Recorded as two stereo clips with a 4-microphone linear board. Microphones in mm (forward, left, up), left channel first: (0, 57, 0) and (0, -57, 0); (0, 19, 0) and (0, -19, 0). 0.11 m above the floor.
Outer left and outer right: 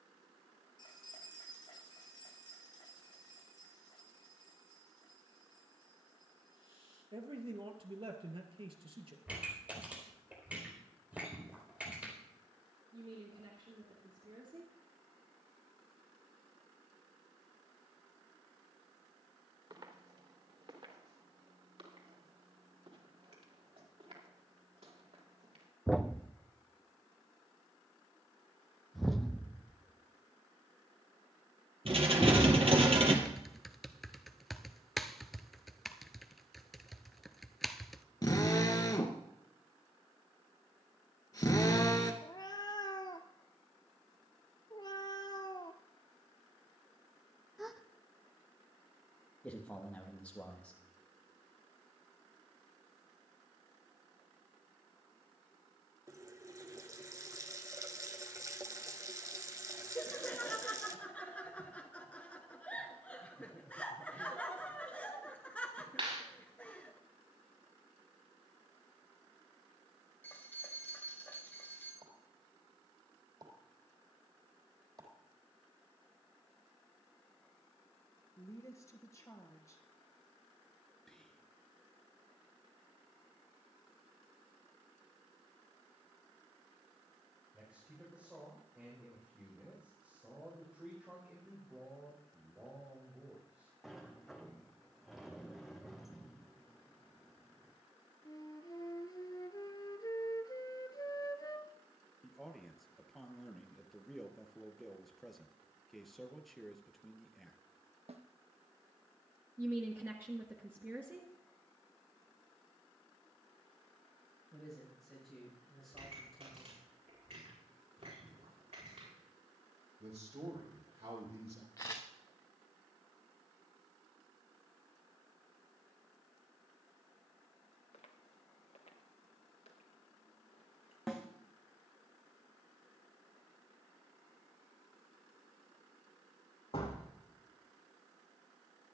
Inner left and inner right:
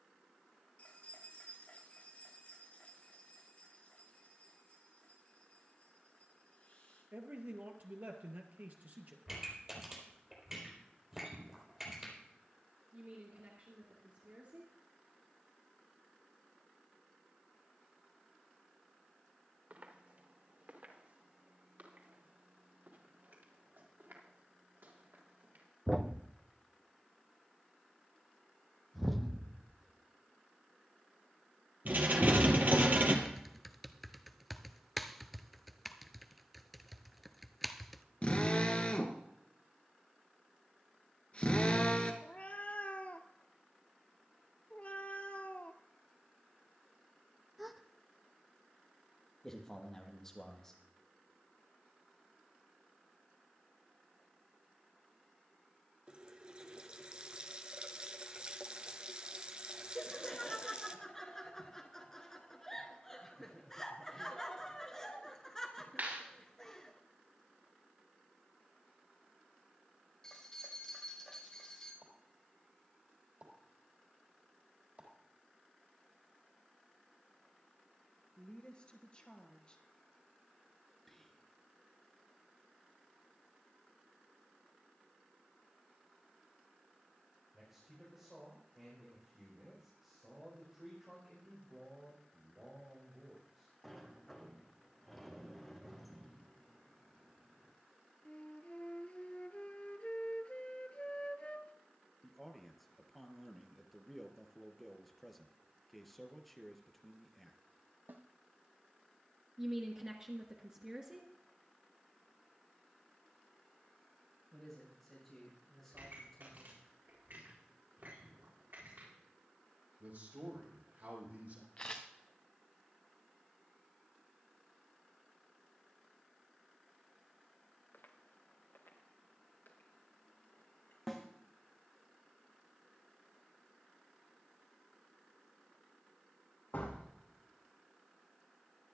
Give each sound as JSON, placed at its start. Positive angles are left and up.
{"t": 0.8, "sound": "keys jangling", "side_deg": 45, "distance_m": 4.5}
{"t": 7.1, "sound": "a man speaking", "side_deg": -50, "distance_m": 1.9}
{"t": 9.3, "sound": "a pop", "side_deg": -15, "distance_m": 4.0}
{"t": 12.9, "sound": "a woman speaking", "side_deg": -50, "distance_m": 2.5}
{"t": 19.7, "sound": "footsteps", "side_deg": -45, "distance_m": 3.0}
{"t": 25.9, "sound": "a thud", "side_deg": 0, "distance_m": 0.6}
{"t": 31.9, "sound": "dishes clattering", "side_deg": -55, "distance_m": 2.0}
{"t": 33.2, "sound": "typing on a keyboard", "side_deg": 0, "distance_m": 0.7}
{"t": 38.2, "sound": "a drill", "side_deg": 35, "distance_m": 1.6}
{"t": 42.2, "sound": "a cat meowing", "side_deg": 40, "distance_m": 0.6}
{"t": 47.6, "sound": "a gasp", "side_deg": 0, "distance_m": 0.9}
{"t": 49.4, "sound": "a man speaking", "side_deg": 10, "distance_m": 3.0}
{"t": 56.1, "sound": "a running tap", "side_deg": -30, "distance_m": 0.9}
{"t": 60.0, "sound": "laughter", "side_deg": 15, "distance_m": 1.3}
{"t": 66.0, "sound": "a clap", "side_deg": -60, "distance_m": 7.5}
{"t": 70.2, "sound": "keys jangling", "side_deg": 15, "distance_m": 2.5}
{"t": 72.0, "sound": "a pop", "side_deg": -45, "distance_m": 3.5}
{"t": 78.4, "sound": "a woman speaking", "side_deg": 30, "distance_m": 1.7}
{"t": 81.1, "sound": "whispering", "side_deg": 5, "distance_m": 1.4}
{"t": 87.5, "sound": "a man speaking", "side_deg": -10, "distance_m": 5.5}
{"t": 93.8, "sound": "a sliding door", "side_deg": -5, "distance_m": 1.9}
{"t": 98.2, "sound": "a flute", "side_deg": 35, "distance_m": 0.8}
{"t": 102.2, "sound": "a man speaking", "side_deg": 0, "distance_m": 1.7}
{"t": 108.1, "sound": "a snare drum", "side_deg": -70, "distance_m": 0.9}
{"t": 109.6, "sound": "a woman speaking", "side_deg": -20, "distance_m": 1.7}
{"t": 114.5, "sound": "a man speaking", "side_deg": 5, "distance_m": 7.5}
{"t": 115.9, "sound": "a pop", "side_deg": -70, "distance_m": 7.5}
{"t": 120.0, "sound": "a man speaking", "side_deg": -65, "distance_m": 5.0}
{"t": 121.8, "sound": "a camera shutter", "side_deg": 30, "distance_m": 2.5}
{"t": 127.9, "sound": "footsteps", "side_deg": 90, "distance_m": 2.0}
{"t": 131.1, "sound": "a snare drum", "side_deg": 0, "distance_m": 2.0}
{"t": 136.7, "sound": "a door slam", "side_deg": 60, "distance_m": 4.0}